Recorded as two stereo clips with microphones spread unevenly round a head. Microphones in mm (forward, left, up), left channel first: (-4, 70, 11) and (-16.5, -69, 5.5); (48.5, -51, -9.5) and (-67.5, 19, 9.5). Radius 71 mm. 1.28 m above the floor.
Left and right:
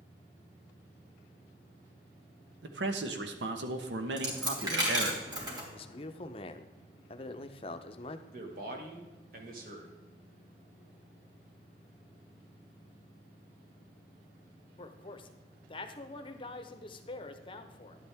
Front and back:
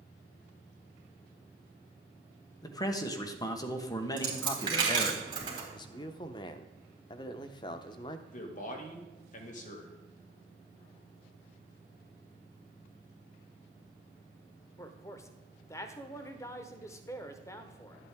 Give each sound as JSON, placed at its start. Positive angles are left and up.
{"t": 2.6, "sound": "a man speaking", "azimuth_deg": -95, "distance_m": 1.2}
{"t": 4.2, "sound": "a dropped coin", "azimuth_deg": -160, "distance_m": 3.0}
{"t": 5.7, "sound": "a man speaking", "azimuth_deg": 30, "distance_m": 0.6}
{"t": 8.3, "sound": "a man speaking", "azimuth_deg": -65, "distance_m": 2.0}
{"t": 14.8, "sound": "a man speaking", "azimuth_deg": 30, "distance_m": 0.8}